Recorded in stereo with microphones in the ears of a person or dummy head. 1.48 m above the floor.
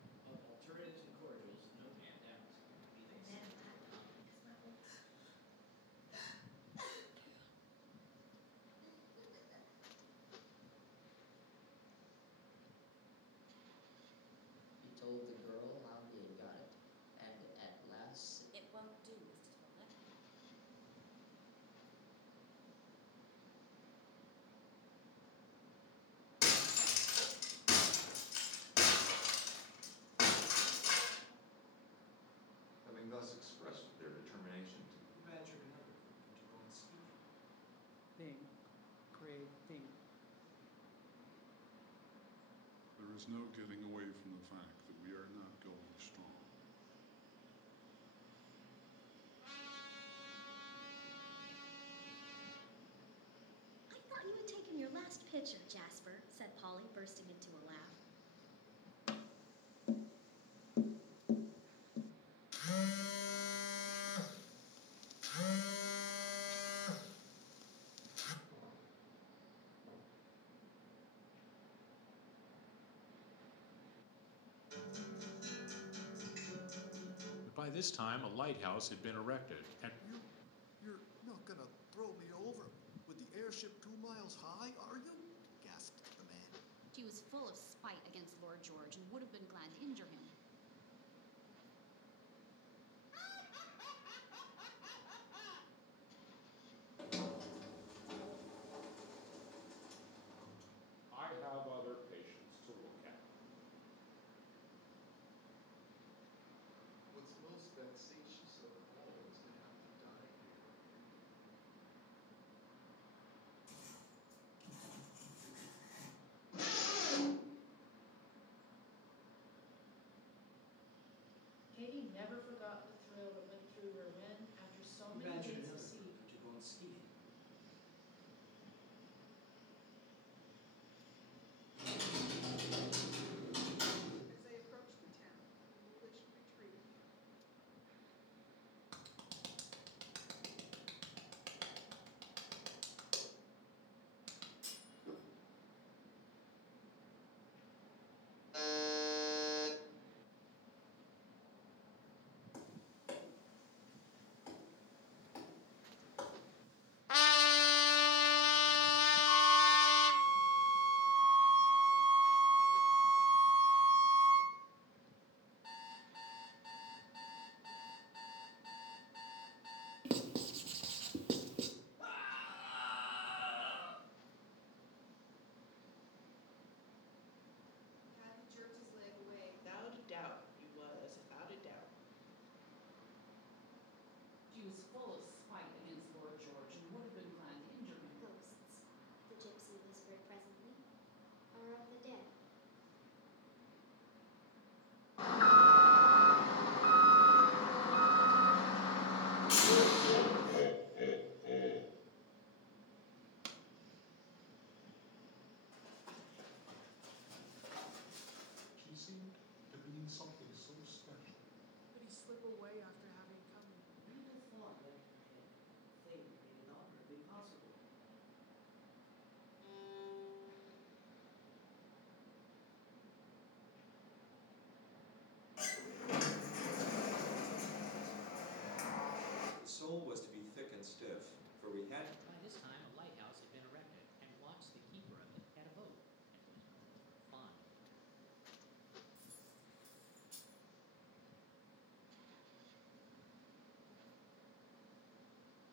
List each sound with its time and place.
0.2 s a man speaking: 65° right (ahead or behind), 4.5 m; by 4.1 s 80° right, 2 m
3.1 s a woman speaking: 40° left (ahead or behind), 3.5 m
4.8 s crying: 30° left (ahead or behind), 1.6 m
7.2 s whispering: 25° right (ahead or behind), 1.0 m
8.8 s a giggle: 80° right, 3.5 m
14.8 s a man speaking: 75° left (ahead or behind), 1.7 m
18.5 s a woman speaking: 25° right (ahead or behind), 0.9 m
26.4 s breaking glass: 55° left (ahead or behind), 2.5 m
32.9 s a man speaking: 5° right (ahead or behind), 2.5 m
35.1 s a man speaking: 5° right (ahead or behind), 4 m
38.2 s a woman speaking: 15° left (ahead or behind), 0.5 m
43.0 s a man speaking: 65° right (ahead or behind), 0.6 m
49.4 s a trumpet: 30° right (ahead or behind), 2.5 m
53.9 s a woman speaking: 65° right (ahead or behind), 0.7 m
59.1 s tapping: 65° left (ahead or behind), 0.5 m
62.5 s a phone buzzing: 60° left (ahead or behind), 0.6 m
68.5 s a crack: 45° right (ahead or behind), 3.5 m
74.7 s a guitar: 60° right (ahead or behind), 4.5 m
77.5 s a man speaking: 80° left, 0.5 m
80.0 s a man speaking: 80° left, 0.6 m
86.9 s a woman speaking: 75° right (ahead or behind), 0.5 m
93.1 s laughter: 20° left (ahead or behind), 1.5 m
97.0 s a sliding door: centre (ahead or behind), 0.8 m
101.1 s a man speaking: 10° right (ahead or behind), 0.9 m
107.1 s a man speaking: 15° right (ahead or behind), 2 m
113.7 s writing: 40° left (ahead or behind), 3 m
116.5 s a scream: 35° left (ahead or behind), 2.5 m
121.7 s a woman speaking: 10° left (ahead or behind), 2.5 m
125.1 s a man speaking: 60° right (ahead or behind), 4 m
131.8 s typing on a keyboard: 30° right (ahead or behind), 4 m
134.3 s a woman speaking: centre (ahead or behind), 1.5 m
138.9 s a clap: 65° right (ahead or behind), 1.0 m
144.6 s a clunk: 55° right (ahead or behind), 4 m
148.5 s a buzzer: 5° right (ahead or behind), 3.5 m
152.5 s tapping: 15° left (ahead or behind), 2 m
157.1 s a trumpet: 65° left (ahead or behind), 0.6 m
159.3 s a flute: 45° left (ahead or behind), 4 m
165.6 s an alarm clock: centre (ahead or behind), 2.5 m
170.1 s writing: 35° right (ahead or behind), 0.6 m
172.0 s a scream: 30° left (ahead or behind), 2 m
178.1 s a woman speaking: 70° right (ahead or behind), 4.5 m
179.6 s a woman speaking: 35° left (ahead or behind), 1.6 m
184.5 s a woman speaking: 35° right (ahead or behind), 1.8 m
188.2 s a woman speaking: 20° right (ahead or behind), 2 m
195.2 s an alarm: 30° left (ahead or behind), 1.0 m
199.6 s laughter: 60° left (ahead or behind), 0.8 m
203.4 s a pop: 65° right (ahead or behind), 0.6 m
205.7 s running footsteps: 15° right (ahead or behind), 3.5 m; by 208.7 s 60° right (ahead or behind), 4.5 m
208.8 s a man speaking: 10° right (ahead or behind), 3 m
211.9 s a woman speaking: 60° right (ahead or behind), 0.7 m
214.0 s a man speaking: 40° right (ahead or behind), 4.5 m
219.6 s a violin: 75° left (ahead or behind), 0.6 m
225.6 s a sliding door: 40° left (ahead or behind), 0.8 m
229.6 s a man speaking: 50° right (ahead or behind), 1.3 m
232.2 s a man speaking: 50° right (ahead or behind), 0.7 m
239.2 s keys jangling: 35° right (ahead or behind), 2 m